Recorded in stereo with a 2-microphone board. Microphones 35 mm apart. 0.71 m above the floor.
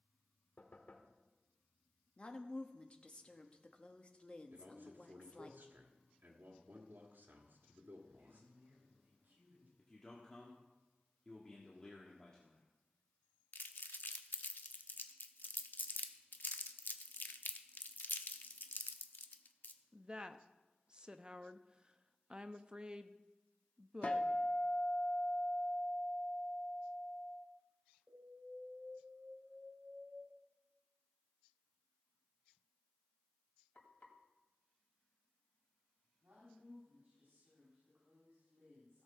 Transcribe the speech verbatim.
Not a movement disturbed the closed lids on the wax light. And walk one block south to the Biltmore. If you don't come, you will be in delirium by tonight. That, said Howard, I'm afraid, but... Not a movement disturbed the closed lids.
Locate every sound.
0.6 s knocking: 70° left (ahead or behind), 1.7 m
2.2 s a woman speaking: 30° left (ahead or behind), 0.9 m
4.5 s a man speaking: 70° right (ahead or behind), 1.6 m
8.2 s a man speaking: 50° right (ahead or behind), 6 m
9.8 s a man speaking: 20° left (ahead or behind), 1.6 m
13.5 s crumpling: 60° left (ahead or behind), 0.7 m
19.9 s a woman speaking: 25° right (ahead or behind), 0.5 m
24.0 s a guitar: 40° left (ahead or behind), 0.9 m
28.1 s an alarm: 10° right (ahead or behind), 5 m
33.8 s frying: 45° left (ahead or behind), 2 m
36.2 s a woman speaking: 55° right (ahead or behind), 4.5 m